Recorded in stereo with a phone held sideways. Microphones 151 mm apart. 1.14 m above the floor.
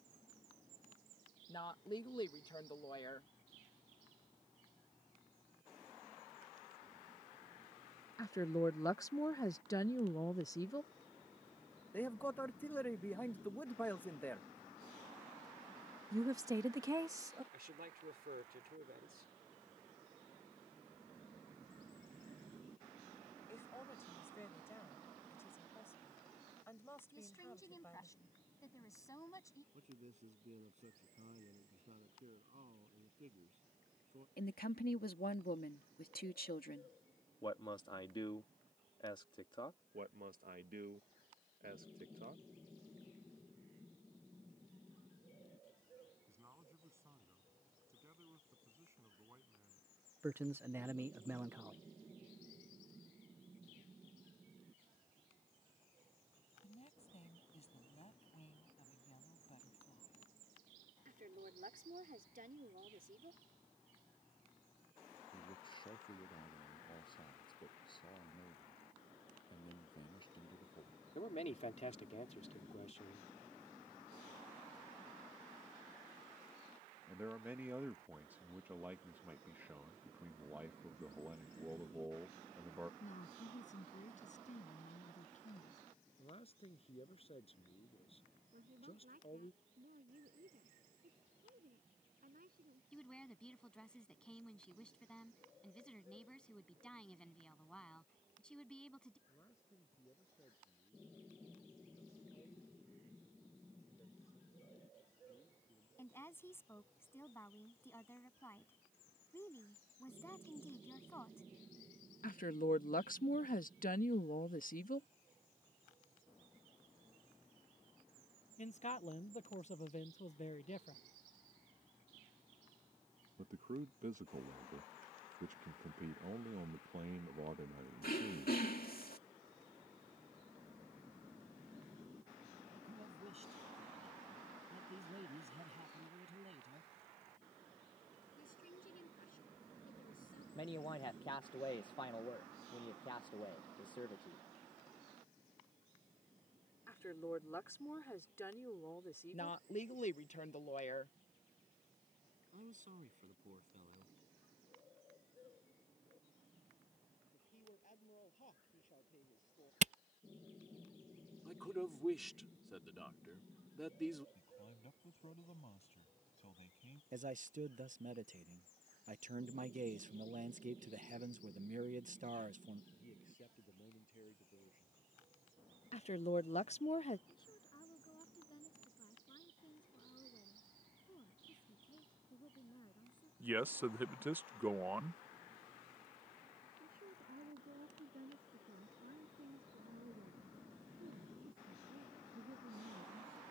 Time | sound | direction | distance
1.5 | a woman speaking | 30° left (ahead or behind) | ?
8.2 | a woman speaking | 20° left (ahead or behind) | ?
11.9 | a man speaking | 10° left (ahead or behind) | ?
16.1 | a woman speaking | 25° right (ahead or behind) | ?
17.5 | a man speaking | 85° right | ?
23.5 | a woman speaking | 15° left (ahead or behind) | ?
27.1 | a woman speaking | 20° left (ahead or behind) | ?
29.7 | a man speaking | 50° right (ahead or behind) | ?
34.4 | a woman speaking | 80° left | ?
37.4 | a man speaking | 30° left (ahead or behind) | ?
39.9 | a man speaking | 70° right (ahead or behind) | ?
46.3 | a man speaking | 15° right (ahead or behind) | ?
50.2 | a man speaking | 15° right (ahead or behind) | ?
56.6 | a woman speaking | 45° left (ahead or behind) | ?
61.0 | a woman speaking | 65° right (ahead or behind) | ?
65.3 | a man speaking | 30° left (ahead or behind) | ?
71.2 | a man speaking | 50° left (ahead or behind) | ?
77.1 | a man speaking | 10° right (ahead or behind) | ?
83.0 | a woman speaking | 55° left (ahead or behind) | ?
86.2 | a man speaking | 40° left (ahead or behind) | ?
88.5 | a woman speaking | 70° right (ahead or behind) | ?
92.9 | a woman speaking | 5° left (ahead or behind) | ?
99.3 | a man speaking | 20° left (ahead or behind) | ?
106.0 | a woman speaking | 15° left (ahead or behind) | ?
112.2 | a woman speaking | 65° left (ahead or behind) | ?
118.6 | a man speaking | 50° left (ahead or behind) | ?
123.4 | a man speaking | 55° right (ahead or behind) | ?
128.0 | throat clearing | 80° left | ?
132.7 | a man speaking | 45° right (ahead or behind) | ?
138.3 | a woman speaking | 65° left (ahead or behind) | ?
140.6 | a man speaking | 30° left (ahead or behind) | ?
146.9 | a woman speaking | 15° left (ahead or behind) | ?
149.3 | a woman speaking | 50° left (ahead or behind) | ?
152.5 | a man speaking | 55° right (ahead or behind) | ?
157.3 | a man speaking | 55° left (ahead or behind) | ?
159.8 | a camera shutter | 50° right (ahead or behind) | ?
161.4 | a man speaking | centre (ahead or behind) | ?
164.3 | a man speaking | 45° left (ahead or behind) | ?
167.1 | a man speaking | 55° right (ahead or behind) | ?
172.9 | a man speaking | 55° left (ahead or behind) | ?
175.9 | a woman speaking | 45° left (ahead or behind) | ?
177.3 | a woman speaking | 30° left (ahead or behind) | ?
183.4 | a man speaking | 15° right (ahead or behind) | ?
186.8 | a woman speaking | 70° right (ahead or behind) | ?